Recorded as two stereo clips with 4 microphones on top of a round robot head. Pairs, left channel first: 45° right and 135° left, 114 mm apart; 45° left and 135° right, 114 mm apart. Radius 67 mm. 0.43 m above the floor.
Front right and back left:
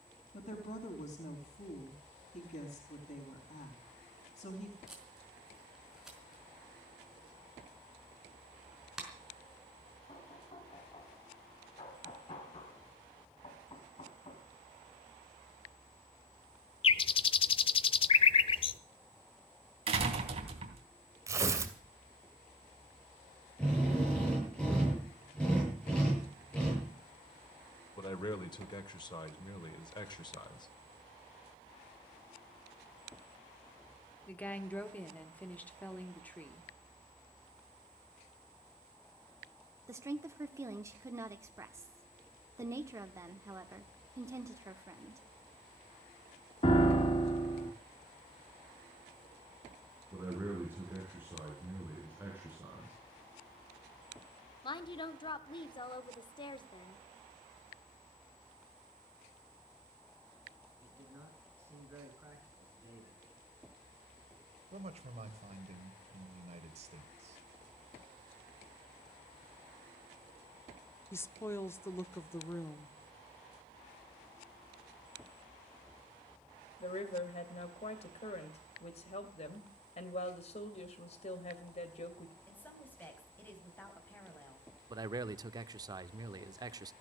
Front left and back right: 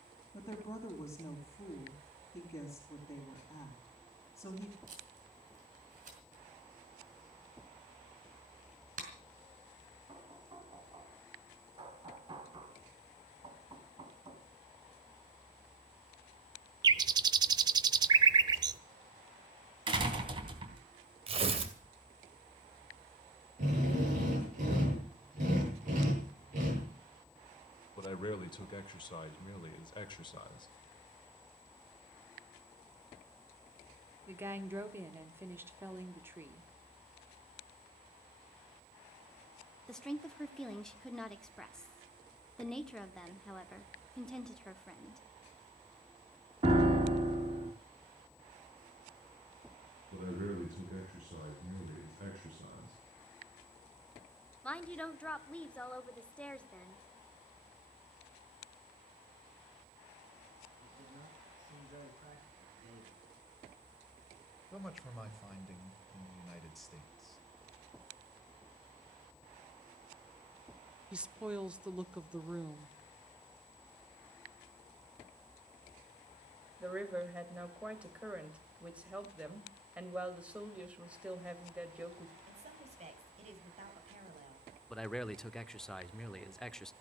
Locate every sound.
0.3 s a woman speaking: 20° right, 4 m
4.9 s tape being pulled: 135° right, 5 m
10.1 s knocking: 90° right, 3.5 m
16.8 s a bird: 85° right, 0.8 m
19.9 s a door slam: 175° left, 3 m
21.3 s tearing paper: 160° right, 2.5 m
23.6 s a drill: 125° right, 9 m
28.0 s a man speaking: straight ahead, 1.6 m
34.3 s a woman speaking: 100° right, 1.4 m
39.9 s a woman speaking: 120° left, 1.1 m
46.6 s a piano: 95° right, 1.8 m
50.1 s a man speaking: 150° right, 5 m
54.6 s a woman speaking: 30° right, 1.1 m
60.8 s a man speaking: 150° right, 5 m
64.7 s a man speaking: 130° left, 2 m
71.1 s a woman speaking: 70° right, 0.8 m
76.8 s a woman speaking: 60° right, 2.5 m
82.5 s a woman speaking: 115° right, 3 m
84.9 s a man speaking: 125° left, 0.9 m